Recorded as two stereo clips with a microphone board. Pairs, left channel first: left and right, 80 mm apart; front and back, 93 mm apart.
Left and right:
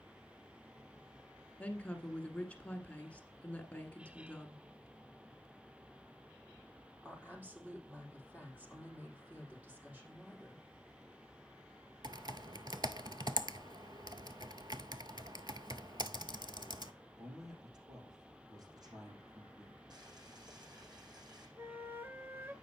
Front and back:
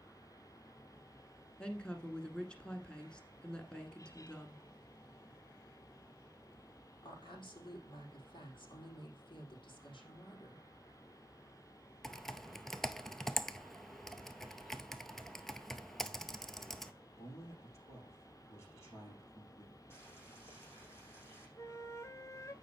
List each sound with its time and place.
1.6 s a woman speaking: 55° left, 1.5 m
7.0 s a woman speaking: 20° right, 4 m
12.0 s typing on a keyboard: 85° right, 0.5 m
17.2 s a man speaking: 60° right, 5 m
19.9 s boiling: 65° right, 6 m
21.6 s a flute: 40° right, 0.7 m